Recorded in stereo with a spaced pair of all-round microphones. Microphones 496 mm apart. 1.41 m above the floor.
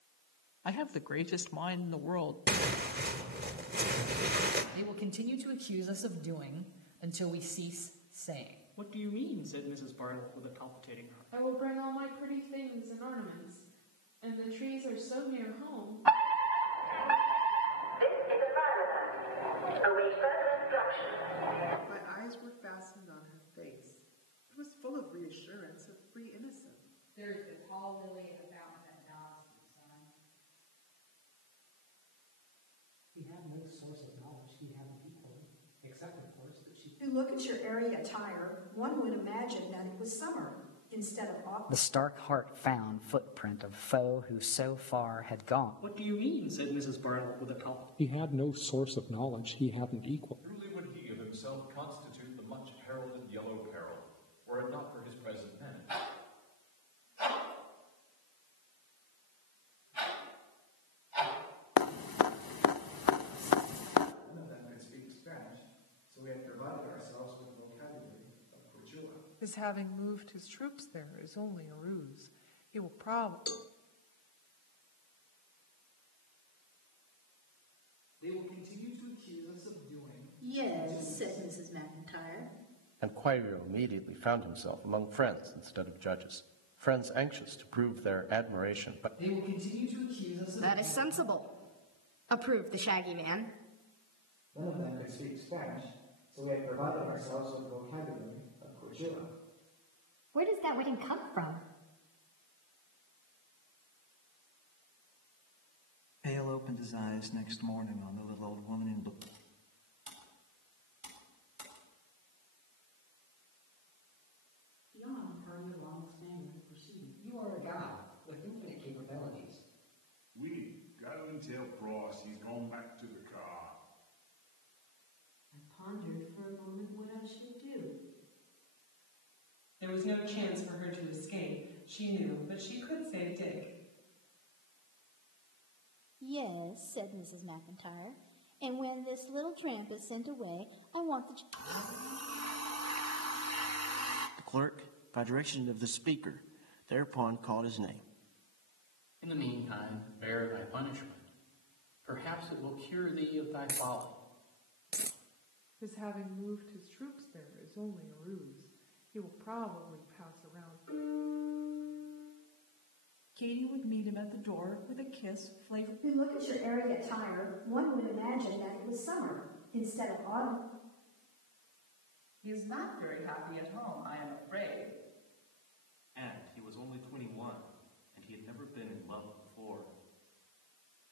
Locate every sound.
0.7 s a woman speaking: 55° left (ahead or behind), 0.6 m
2.5 s tearing paper: 20° right (ahead or behind), 1.2 m
4.7 s a man speaking: 70° right (ahead or behind), 1.1 m
8.8 s a man speaking: 40° left (ahead or behind), 2 m
11.3 s a woman speaking: 80° right, 2.5 m
16.1 s a fire alarm: 60° right (ahead or behind), 1.8 m
21.9 s a woman speaking: 25° left (ahead or behind), 2.5 m
27.2 s a woman speaking: 20° left (ahead or behind), 8 m
33.1 s a man speaking: 55° right (ahead or behind), 3.5 m
37.0 s a woman speaking: 85° left, 4 m
41.7 s a man speaking: 75° left (ahead or behind), 0.6 m
45.8 s a man speaking: 30° left (ahead or behind), 2.5 m
48.0 s a man speaking: 10° left (ahead or behind), 0.8 m
50.4 s a man speaking: 90° right, 6.5 m
55.9 s a zipper: 70° right (ahead or behind), 7 m
61.8 s dripping: 50° left (ahead or behind), 0.6 m
64.2 s a man speaking: 25° left (ahead or behind), 6.5 m
69.4 s a woman speaking: 80° left, 0.9 m
73.5 s a cowbell: 30° left (ahead or behind), 0.6 m
78.2 s a man speaking: 45° left (ahead or behind), 3.5 m
80.4 s a woman speaking: 25° right (ahead or behind), 3.5 m
83.0 s a man speaking: 70° right (ahead or behind), 0.7 m
89.2 s a man speaking: 55° left (ahead or behind), 7.5 m
90.6 s a woman speaking: 35° right (ahead or behind), 0.8 m
94.5 s a man speaking: 10° right (ahead or behind), 6 m
100.3 s a woman speaking: 40° right (ahead or behind), 1.1 m
106.2 s a man speaking: 50° left (ahead or behind), 1.4 m
109.2 s typing on a keyboard: 75° right (ahead or behind), 4 m
114.9 s a woman speaking: 25° left (ahead or behind), 5 m
117.2 s a man speaking: 10° left (ahead or behind), 8 m
120.3 s a man speaking: 55° right (ahead or behind), 3 m
125.5 s a woman speaking: 50° left (ahead or behind), 5.5 m
129.8 s a woman speaking: 60° left (ahead or behind), 7.5 m
136.2 s a woman speaking: 10° right (ahead or behind), 1.0 m
141.5 s a blender: 30° right (ahead or behind), 1.2 m
144.4 s a man speaking: 50° right (ahead or behind), 0.5 m
149.2 s a man speaking: 80° left, 3 m
153.7 s a dropped coin: 20° right (ahead or behind), 0.7 m
155.8 s a woman speaking: 5° right (ahead or behind), 1.8 m
160.9 s a piano: 35° left (ahead or behind), 8 m
163.4 s a woman speaking: 50° left (ahead or behind), 2 m
166.0 s a woman speaking: 60° right (ahead or behind), 3 m
172.4 s a woman speaking: 45° right (ahead or behind), 6.5 m
176.2 s a man speaking: 50° left (ahead or behind), 3.5 m